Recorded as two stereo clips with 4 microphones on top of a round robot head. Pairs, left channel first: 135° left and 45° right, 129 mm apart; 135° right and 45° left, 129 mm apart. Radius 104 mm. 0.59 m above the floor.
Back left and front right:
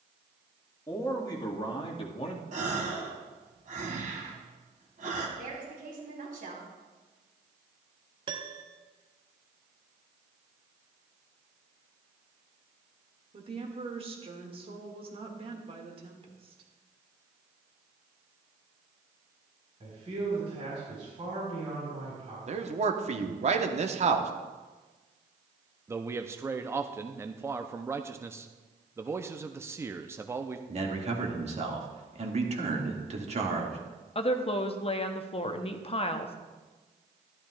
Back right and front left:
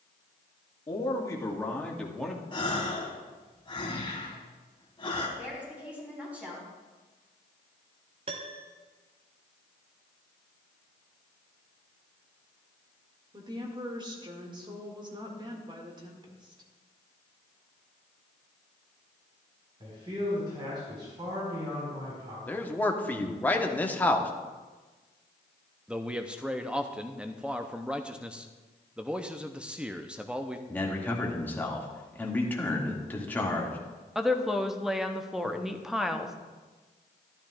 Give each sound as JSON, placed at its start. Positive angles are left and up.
{"t": 0.9, "sound": "a man speaking", "azimuth_deg": -170, "distance_m": 1.5}
{"t": 2.5, "sound": "a gasp", "azimuth_deg": -75, "distance_m": 1.9}
{"t": 5.4, "sound": "a woman speaking", "azimuth_deg": -30, "distance_m": 4.5}
{"t": 8.3, "sound": "a piano", "azimuth_deg": 5, "distance_m": 0.6}
{"t": 13.3, "sound": "a woman speaking", "azimuth_deg": -5, "distance_m": 1.9}
{"t": 19.8, "sound": "a man speaking", "azimuth_deg": -5, "distance_m": 4.0}
{"t": 22.5, "sound": "a man speaking", "azimuth_deg": -60, "distance_m": 1.1}
{"t": 25.9, "sound": "a man speaking", "azimuth_deg": -25, "distance_m": 0.6}
{"t": 30.7, "sound": "a man speaking", "azimuth_deg": -60, "distance_m": 1.8}
{"t": 34.1, "sound": "a woman speaking", "azimuth_deg": 135, "distance_m": 0.9}